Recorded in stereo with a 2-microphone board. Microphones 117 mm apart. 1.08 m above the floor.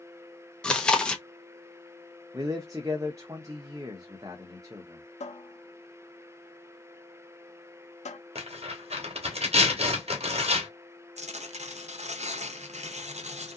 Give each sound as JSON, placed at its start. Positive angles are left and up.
{"t": 0.6, "sound": "chewing", "side_deg": 5, "distance_m": 0.7}
{"t": 2.3, "sound": "a man speaking", "side_deg": -30, "distance_m": 0.6}
{"t": 5.2, "sound": "a cupboard door", "side_deg": 75, "distance_m": 0.7}
{"t": 8.3, "sound": "tearing paper", "side_deg": -60, "distance_m": 1.1}
{"t": 11.2, "sound": "tearing paper", "side_deg": -75, "distance_m": 0.6}